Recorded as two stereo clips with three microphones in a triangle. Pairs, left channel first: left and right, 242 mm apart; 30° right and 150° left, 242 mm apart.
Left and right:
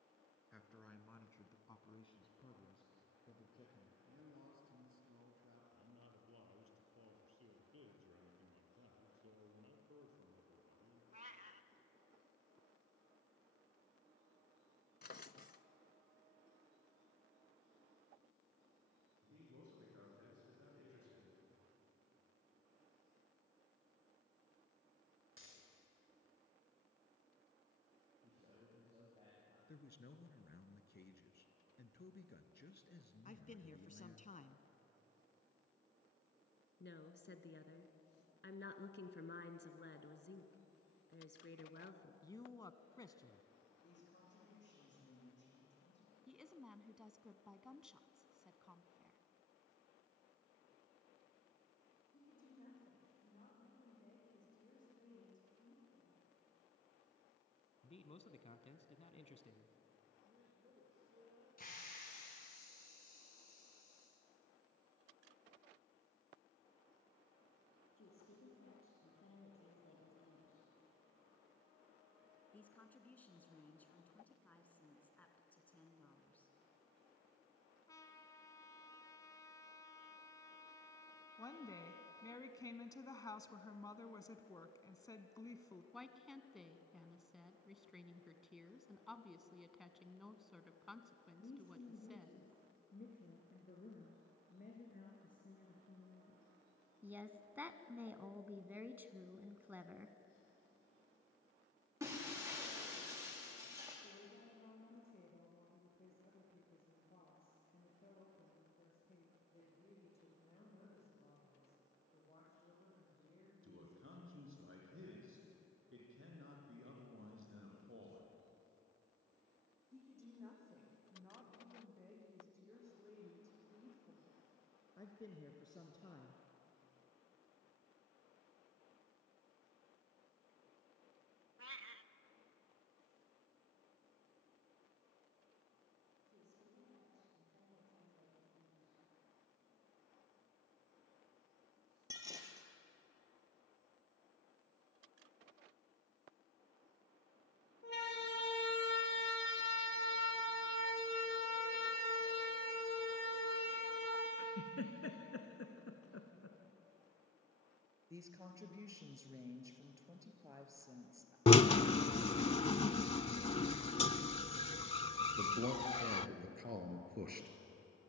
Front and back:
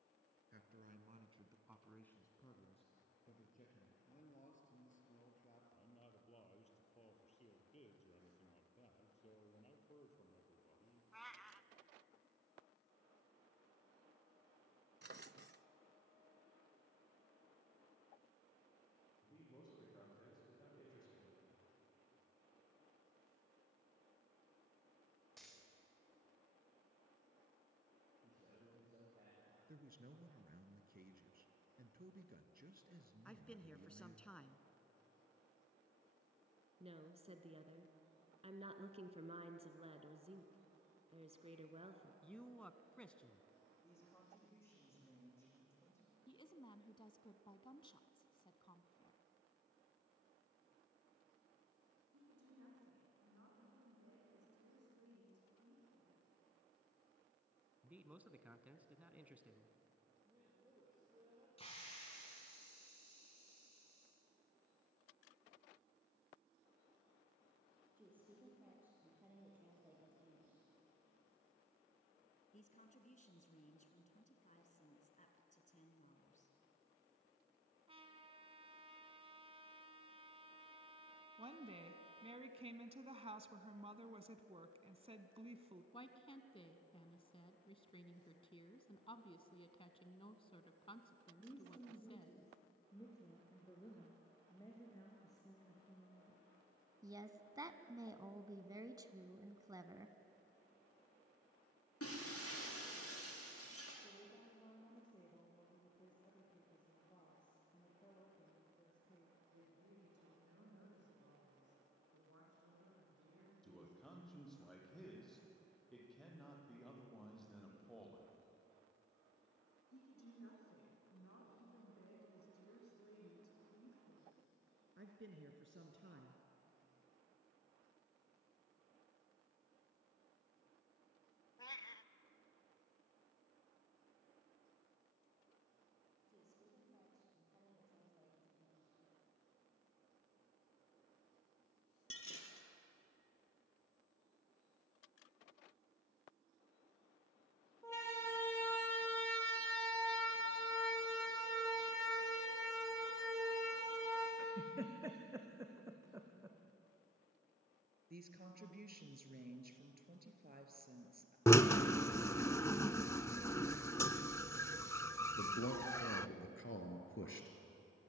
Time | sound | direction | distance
0.5 | a man speaking | straight behind | 2 m
4.1 | a man speaking | 85° right | 4 m
5.7 | a man speaking | 90° right | 3.5 m
11.1 | a cat meowing | 120° right | 0.8 m
15.0 | a drawer | 125° left | 0.7 m
19.2 | a man speaking | 105° right | 10 m
25.4 | a dropped coin | 120° right | 7 m
28.2 | a man speaking | 150° right | 8.5 m
29.7 | a man speaking | 115° left | 1.8 m
33.2 | a man speaking | 55° left | 1.3 m
36.8 | a woman speaking | 95° left | 1.9 m
42.2 | a man speaking | 45° left | 1.1 m
43.8 | a woman speaking | 50° left | 9.5 m
46.3 | a woman speaking | 5° right | 1.1 m
52.1 | a woman speaking | 145° left | 9 m
57.8 | a man speaking | 75° left | 1.4 m
60.2 | a woman speaking | 140° right | 6 m
61.6 | a hiss | 35° left | 6 m
68.0 | a woman speaking | 70° left | 5 m
72.5 | a woman speaking | 10° left | 2 m
77.9 | a trumpet | 145° left | 1.6 m
81.4 | a woman speaking | 140° left | 1.3 m
85.9 | a woman speaking | 5° right | 1.5 m
91.4 | a woman speaking | 40° left | 3 m
97.0 | a woman speaking | 160° right | 1.2 m
102.0 | breaking glass | 15° right | 10 m
104.0 | a woman speaking | 40° left | 4.5 m
109.5 | a woman speaking | 155° left | 9.5 m
113.6 | a man speaking | 120° right | 6 m
119.9 | a woman speaking | 10° right | 8 m
125.0 | a man speaking | 160° left | 1.9 m
131.6 | a cat meowing | 105° right | 0.6 m
136.3 | a woman speaking | 135° right | 9 m
142.1 | dishes clattering | 15° right | 2.5 m
147.8 | a siren | 45° left | 3.5 m
154.4 | a giggle | 70° left | 3 m
158.1 | a woman speaking | 165° right | 3 m
161.5 | a drill | 40° left | 0.5 m
165.4 | a man speaking | 45° right | 3 m